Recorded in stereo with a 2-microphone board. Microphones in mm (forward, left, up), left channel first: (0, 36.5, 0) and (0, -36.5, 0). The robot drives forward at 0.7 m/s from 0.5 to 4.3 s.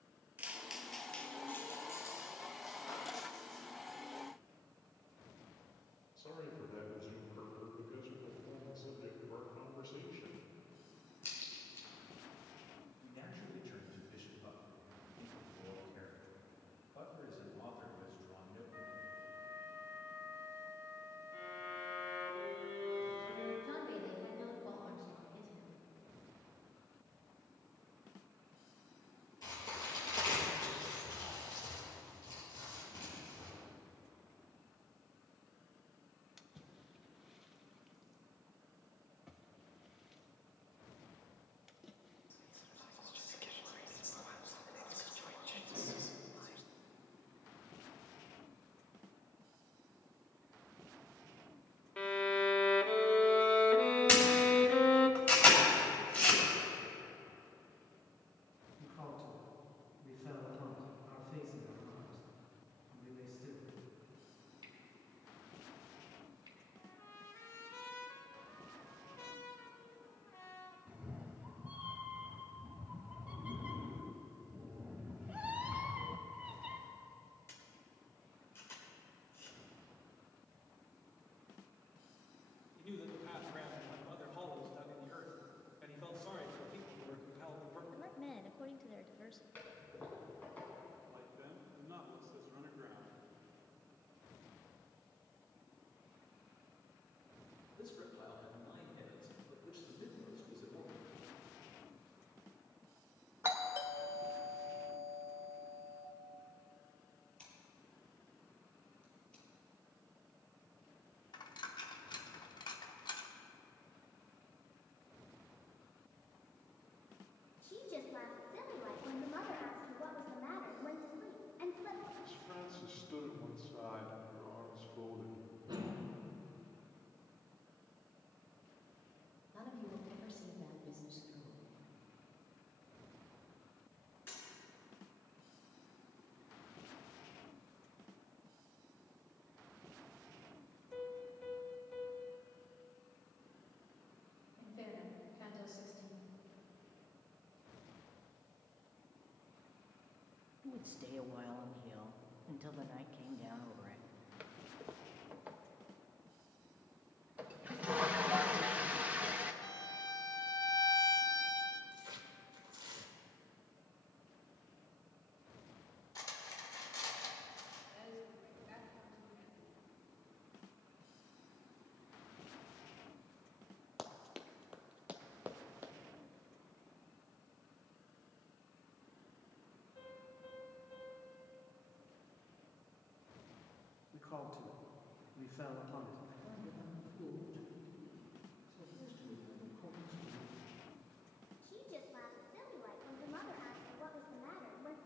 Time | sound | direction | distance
0.4 | footsteps | 25° right (ahead or behind) | 0.8 m
6.2 | a man speaking | 70° left (ahead or behind) | 3 m
11.2 | a crack | 35° left (ahead or behind) | 3 m
13.0 | a man speaking | 80° left | 3.5 m
18.7 | a flute | 35° right (ahead or behind) | 0.6 m
21.3 | a violin | 80° left | 3.5 m
23.6 | a woman speaking | 60° left (ahead or behind) | 4 m
29.4 | a crack | 55° left (ahead or behind) | 5 m
36.4 | a splash | 5° right (ahead or behind) | 0.6 m
42.3 | whispering | 25° left (ahead or behind) | 0.9 m
45.6 | a drawer | 80° right | 1.4 m
52.0 | a violin | 15° left (ahead or behind) | 0.6 m
54.1 | a camera shutter | 25° left (ahead or behind) | 3 m
58.8 | a man speaking | 5° left (ahead or behind) | 4.5 m
64.6 | cutlery clinking | 80° right | 3 m
66.8 | a trumpet | 35° left (ahead or behind) | 1.1 m
70.9 | a cat meowing | 20° right (ahead or behind) | 0.7 m
77.5 | a camera shutter | 35° left (ahead or behind) | 2.0 m
82.8 | a man speaking | 10° left (ahead or behind) | 2 m
87.9 | a woman speaking | 5° left (ahead or behind) | 0.8 m
89.5 | a toilet flushing | 20° left (ahead or behind) | 3 m
91.1 | a man speaking | 40° right (ahead or behind) | 1.7 m
97.7 | a man speaking | 85° left | 5 m
103.4 | a doorbell | 35° right (ahead or behind) | 1.0 m
107.4 | scissors | 15° left (ahead or behind) | 3 m
111.3 | a dropped coin | 80° left | 0.8 m
117.6 | a woman speaking | 30° left (ahead or behind) | 1.9 m
122.2 | a man speaking | 10° left (ahead or behind) | 1.8 m
125.7 | a whoosh | 70° right (ahead or behind) | 2.5 m
129.5 | a woman speaking | 15° left (ahead or behind) | 2.5 m
134.3 | a dropped coin | 30° left (ahead or behind) | 5 m
140.9 | a piano | 10° left (ahead or behind) | 2.5 m
144.6 | a woman speaking | 60° left (ahead or behind) | 4.5 m
150.6 | a man speaking | 20° right (ahead or behind) | 0.9 m
154.4 | a toilet flushing | 20° right (ahead or behind) | 0.7 m
159.6 | a violin | 60° left (ahead or behind) | 0.6 m
161.9 | tearing paper | 75° right (ahead or behind) | 1.0 m
166.2 | cutlery clinking | 50° left (ahead or behind) | 1.6 m
167.9 | a woman speaking | 5° right (ahead or behind) | 3 m
174.0 | running footsteps | centre (ahead or behind) | 0.8 m
179.9 | a piano | 85° left | 3.5 m
184.1 | a man speaking | 35° left (ahead or behind) | 1.4 m
186.3 | a man speaking | 50° left (ahead or behind) | 4.5 m
191.6 | a woman speaking | 25° left (ahead or behind) | 1.7 m